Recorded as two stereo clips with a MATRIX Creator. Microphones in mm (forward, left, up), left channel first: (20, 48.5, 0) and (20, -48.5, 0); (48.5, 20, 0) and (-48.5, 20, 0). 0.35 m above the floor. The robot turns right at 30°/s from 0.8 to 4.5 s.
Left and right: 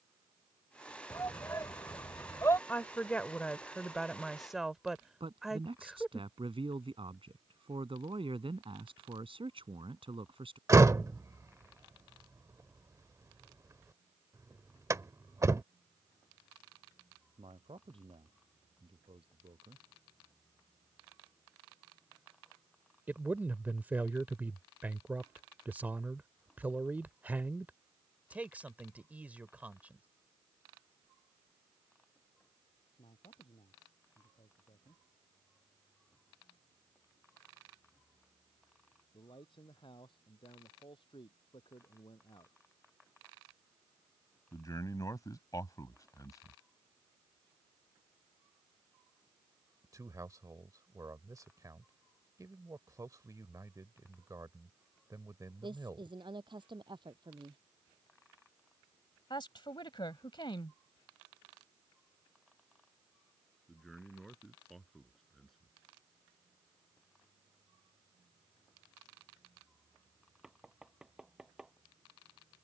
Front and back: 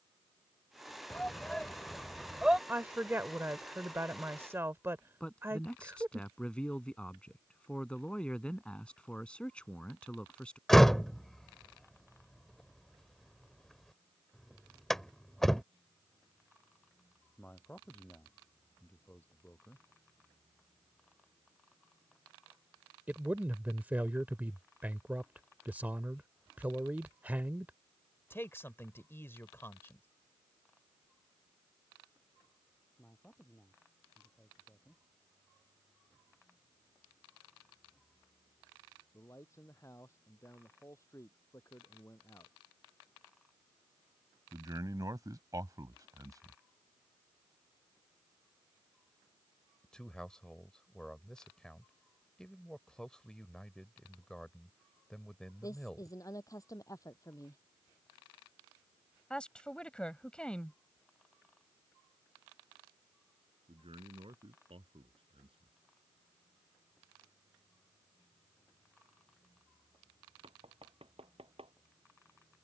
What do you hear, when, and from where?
1.1 s a shout: 65° left; by 2.6 s 110° left
2.7 s a woman speaking: 135° left; by 6.2 s 170° right
5.2 s a man speaking: 80° right
10.7 s a door slam: 85° right
17.4 s a man speaking: 75° right
23.1 s a man speaking: 135° right
28.3 s a man speaking: 35° right
33.0 s a man speaking: 70° left
39.1 s a man speaking: 60° left
44.5 s a man speaking: 135° left
49.8 s a man speaking: 80° right
55.6 s a woman speaking: 55° right
59.3 s a woman speaking: 75° left
63.7 s a man speaking: straight behind
70.4 s knocking: 175° right